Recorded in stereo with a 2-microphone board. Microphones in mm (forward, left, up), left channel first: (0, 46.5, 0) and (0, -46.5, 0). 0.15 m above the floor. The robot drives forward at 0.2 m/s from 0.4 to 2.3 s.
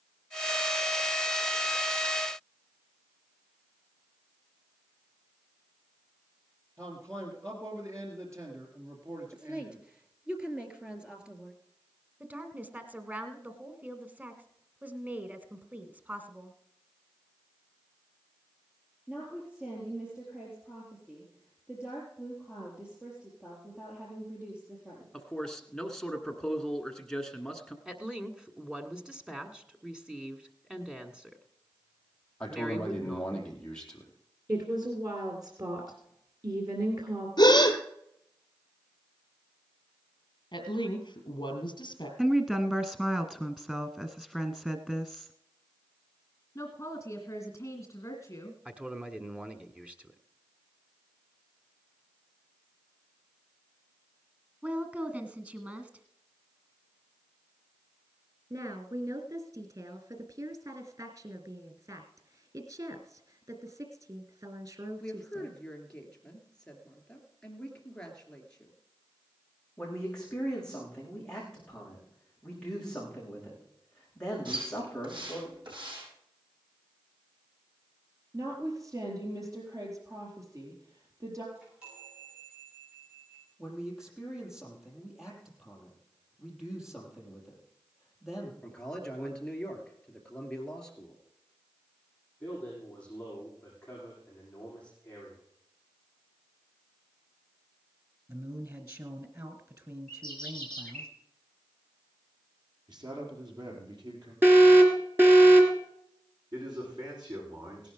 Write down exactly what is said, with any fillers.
Tom climbed up over the end of the tender and reported to Andrew. It's late. You can make friends afterward. The darkness that surrounded the whole field of sex was made as complete as possible. Notwithstanding Mister Craig's prophecy, the dark blue cloud dispersed itself without having produced the friend. Of course, no sort of proposal or suggestion must come. At length, one was dispatched, received, and answered. I told Mary him I didn't want to get used to it. It was a wild spot, even in calm. At length, one was dispatched. Henry Dunbar smiled to himself as his friend said this. No quality of hers attained to virtue. I told him I didn't want to get used to it. Well, go then, since you must. Now, we note this detail for the pure satisfaction of being exact. It chanced that the sixteenth fell on Shrove Tuesday. We have heard of your engagement, said Martha, and we congratulate you. When we experience something, we act upon it. We do something with it. Then we suffer or... Notwithstanding Mister Craig's prophecy, the dark... When we experience something, we act upon it. We do something with it. Then... From college, I went to New York, to the Columbia Law School. Building was low, but covered an enormous area. The moon had shone out between two rain clouds. He sat up in his bed and became... It is a fancy of mine to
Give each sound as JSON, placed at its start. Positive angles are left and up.
{"t": 6.8, "sound": "a man speaking", "side_deg": -35, "distance_m": 2.5}
{"t": 9.3, "sound": "a woman speaking", "side_deg": -10, "distance_m": 2.0}
{"t": 12.2, "sound": "a woman speaking", "side_deg": -20, "distance_m": 1.1}
{"t": 19.1, "sound": "a woman speaking", "side_deg": -10, "distance_m": 4.0}
{"t": 25.1, "sound": "a man speaking", "side_deg": 5, "distance_m": 1.5}
{"t": 27.9, "sound": "a woman speaking", "side_deg": -10, "distance_m": 1.3}
{"t": 32.4, "sound": "a man speaking", "side_deg": 10, "distance_m": 4.0}
{"t": 34.5, "sound": "a woman speaking", "side_deg": -50, "distance_m": 2.0}
{"t": 37.4, "sound": "a gasp", "side_deg": 55, "distance_m": 1.5}
{"t": 40.5, "sound": "a woman speaking", "side_deg": 55, "distance_m": 3.0}
{"t": 42.2, "sound": "a woman speaking", "side_deg": -10, "distance_m": 1.1}
{"t": 46.5, "sound": "a woman speaking", "side_deg": 35, "distance_m": 1.8}
{"t": 48.6, "sound": "a man speaking", "side_deg": -15, "distance_m": 1.1}
{"t": 54.6, "sound": "a woman speaking", "side_deg": -15, "distance_m": 1.4}
{"t": 58.5, "sound": "a woman speaking", "side_deg": -45, "distance_m": 2.5}
{"t": 65.0, "sound": "a woman speaking", "side_deg": 10, "distance_m": 3.0}
{"t": 69.8, "sound": "a man speaking", "side_deg": 10, "distance_m": 9.0}
{"t": 74.5, "sound": "a splash", "side_deg": -60, "distance_m": 7.0}
{"t": 78.3, "sound": "a woman speaking", "side_deg": -40, "distance_m": 3.5}
{"t": 81.5, "sound": "a chime", "side_deg": -10, "distance_m": 9.0}
{"t": 83.6, "sound": "a man speaking", "side_deg": -5, "distance_m": 5.0}
{"t": 88.6, "sound": "a man speaking", "side_deg": 10, "distance_m": 3.0}
{"t": 92.4, "sound": "a man speaking", "side_deg": 15, "distance_m": 9.0}
{"t": 98.3, "sound": "a man speaking", "side_deg": -40, "distance_m": 1.5}
{"t": 100.1, "sound": "a bird", "side_deg": 10, "distance_m": 2.5}
{"t": 102.9, "sound": "a man speaking", "side_deg": -55, "distance_m": 4.5}
{"t": 104.4, "sound": "an alarm", "side_deg": -25, "distance_m": 2.5}
{"t": 106.5, "sound": "a man speaking", "side_deg": -50, "distance_m": 10.0}